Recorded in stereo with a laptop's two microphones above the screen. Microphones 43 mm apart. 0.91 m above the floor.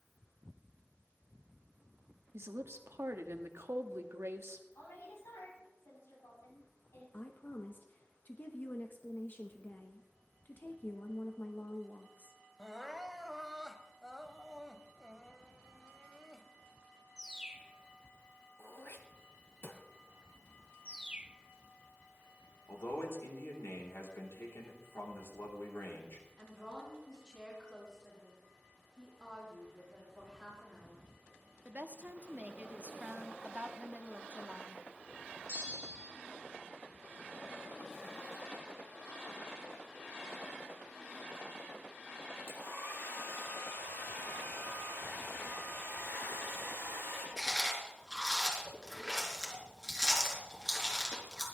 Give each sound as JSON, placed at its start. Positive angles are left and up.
{"t": 2.3, "sound": "a woman speaking", "side_deg": -70, "distance_m": 1.2}
{"t": 4.8, "sound": "a woman speaking", "side_deg": 75, "distance_m": 8.0}
{"t": 7.1, "sound": "a woman speaking", "side_deg": 50, "distance_m": 0.9}
{"t": 12.6, "sound": "crying", "side_deg": -5, "distance_m": 1.4}
{"t": 17.2, "sound": "a bird", "side_deg": -10, "distance_m": 2.0}
{"t": 18.6, "sound": "throat clearing", "side_deg": 55, "distance_m": 1.4}
{"t": 20.9, "sound": "a bird", "side_deg": -25, "distance_m": 0.5}
{"t": 22.7, "sound": "a man speaking", "side_deg": 65, "distance_m": 3.0}
{"t": 26.4, "sound": "a woman speaking", "side_deg": 10, "distance_m": 7.0}
{"t": 31.6, "sound": "a woman speaking", "side_deg": -35, "distance_m": 1.3}
{"t": 35.5, "sound": "a bell", "side_deg": 70, "distance_m": 3.5}
{"t": 42.5, "sound": "a hair dryer", "side_deg": 60, "distance_m": 6.5}
{"t": 47.4, "sound": "chewing", "side_deg": -5, "distance_m": 4.5}